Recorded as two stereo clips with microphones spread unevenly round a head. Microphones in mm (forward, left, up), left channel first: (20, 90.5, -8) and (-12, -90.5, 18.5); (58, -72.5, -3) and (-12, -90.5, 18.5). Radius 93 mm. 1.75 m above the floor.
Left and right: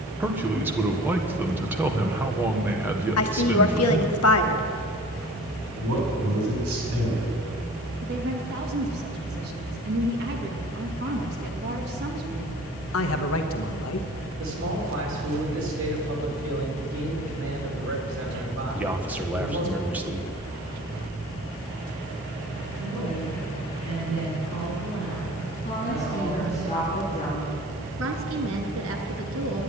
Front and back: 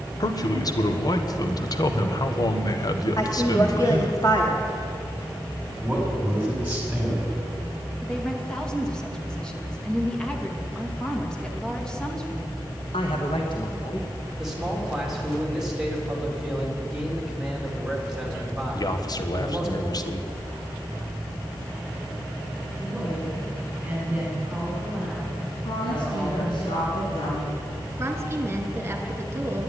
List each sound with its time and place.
0.2 s a man speaking: 20° right, 1.4 m
3.2 s a woman speaking: 90° left, 1.3 m
5.8 s a man speaking: 95° right, 5.5 m
8.0 s a woman speaking: 70° right, 2.5 m
12.9 s a man speaking: 65° left, 1.0 m
14.4 s a man speaking: 85° right, 4 m
18.7 s a man speaking: 20° right, 1.3 m
22.8 s a woman speaking: 100° right, 4.5 m
25.6 s a woman speaking: 20° left, 4 m
28.0 s a woman speaking: 115° right, 2.5 m